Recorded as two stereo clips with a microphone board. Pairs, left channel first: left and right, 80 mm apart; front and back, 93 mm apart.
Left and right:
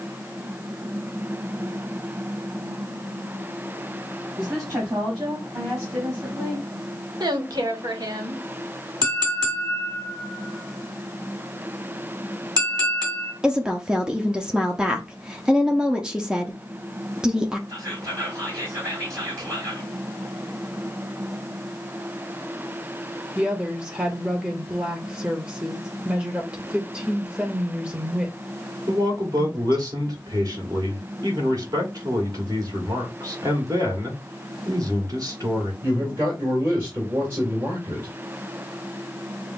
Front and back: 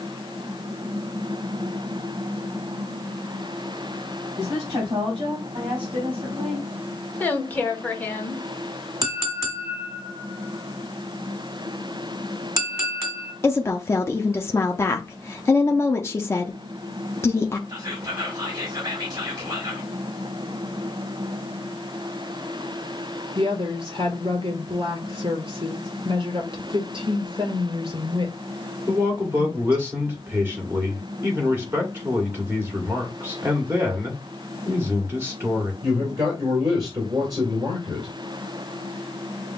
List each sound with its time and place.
4.4 s a woman speaking: 135° right, 3.5 m; by 6.7 s 150° right, 2.5 m
7.2 s a woman speaking: 70° right, 1.4 m
9.0 s a clink: 125° right, 2.5 m
13.4 s a woman speaking: 25° right, 0.6 m
17.7 s whispering: 130° right, 2.5 m
23.4 s a woman speaking: 165° right, 2 m
28.9 s a man speaking: 120° right, 2 m
35.8 s a man speaking: 140° right, 2.5 m